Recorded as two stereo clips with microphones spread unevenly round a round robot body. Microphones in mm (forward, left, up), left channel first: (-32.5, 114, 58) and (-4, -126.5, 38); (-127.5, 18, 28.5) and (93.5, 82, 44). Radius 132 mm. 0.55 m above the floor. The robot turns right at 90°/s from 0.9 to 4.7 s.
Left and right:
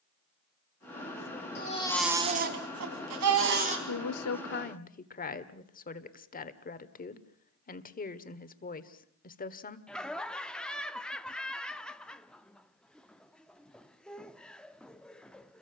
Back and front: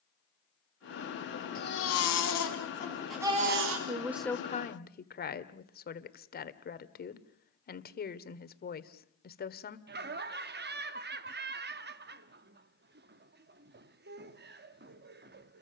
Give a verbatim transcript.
"Oh, it was so kind," he cried, with a sort of ecstatic gratitude, and tears in his voice, as though some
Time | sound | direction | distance
1.6 | a baby crying | 145° left | 4 m
3.9 | a woman speaking | 80° left | 1.6 m
9.9 | laughter | 5° left | 1.0 m